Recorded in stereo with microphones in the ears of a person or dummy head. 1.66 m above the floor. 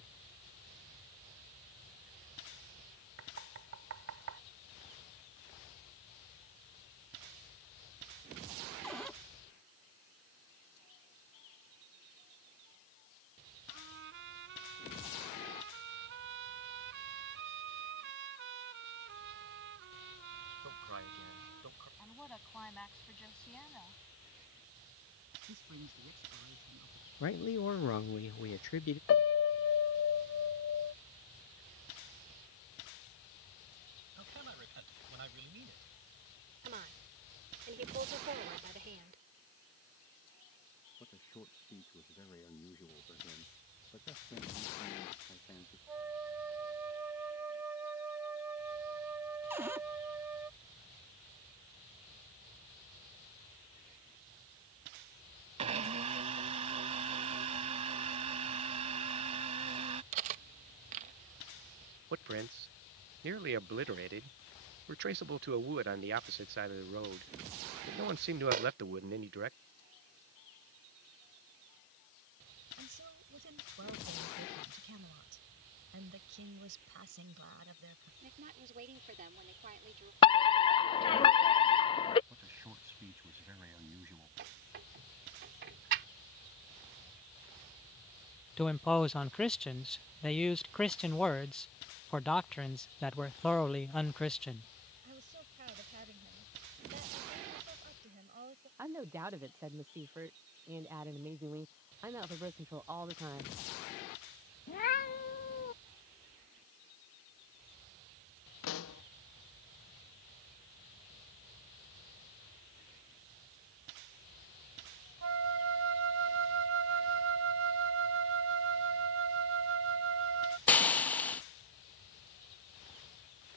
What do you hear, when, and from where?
3.2 s knocking: 70° right (ahead or behind)
8.8 s a cupboard door: 5° left (ahead or behind)
13.7 s a trumpet: 65° right (ahead or behind)
20.6 s a man speaking: 80° right
22.0 s a woman speaking: centre (ahead or behind)
25.5 s a man speaking: 85° right
27.2 s a man speaking: 60° left (ahead or behind)
29.1 s a piano: 60° left (ahead or behind)
34.2 s a man speaking: 65° right (ahead or behind)
36.6 s a woman speaking: 50° right (ahead or behind)
41.0 s a man speaking: 15° left (ahead or behind)
45.9 s a flute: 10° right (ahead or behind)
49.5 s a cupboard door: 15° right (ahead or behind)
55.6 s a blender: 30° right (ahead or behind)
60.1 s cutlery clinking: 35° right (ahead or behind)
62.1 s a man speaking: 60° right (ahead or behind)
68.5 s a gunshot: 50° right (ahead or behind)
72.8 s a woman speaking: 70° right (ahead or behind)
78.2 s a woman speaking: 45° right (ahead or behind)
80.2 s a fire alarm: 25° left (ahead or behind)
82.3 s a man speaking: 15° right (ahead or behind)
84.4 s a squeak: 40° right (ahead or behind)
88.6 s a man speaking: centre (ahead or behind)
95.0 s a woman speaking: 45° right (ahead or behind)
98.8 s a man speaking: 15° right (ahead or behind)
104.7 s a cat meowing: 35° left (ahead or behind)
108.6 s a pop: 75° left (ahead or behind)
115.2 s a flute: 65° right (ahead or behind)
120.7 s frying: 5° left (ahead or behind)